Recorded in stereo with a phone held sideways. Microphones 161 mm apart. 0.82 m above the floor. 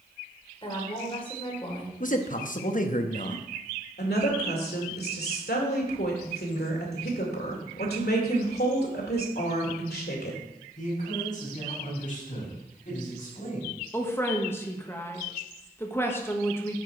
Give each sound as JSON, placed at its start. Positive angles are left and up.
{"t": 0.6, "sound": "a woman speaking", "side_deg": 35, "distance_m": 2.5}
{"t": 2.0, "sound": "a man speaking", "side_deg": 55, "distance_m": 0.8}
{"t": 4.0, "sound": "a woman speaking", "side_deg": 80, "distance_m": 2.0}
{"t": 10.8, "sound": "a man speaking", "side_deg": 55, "distance_m": 4.0}
{"t": 13.9, "sound": "a woman speaking", "side_deg": 15, "distance_m": 1.0}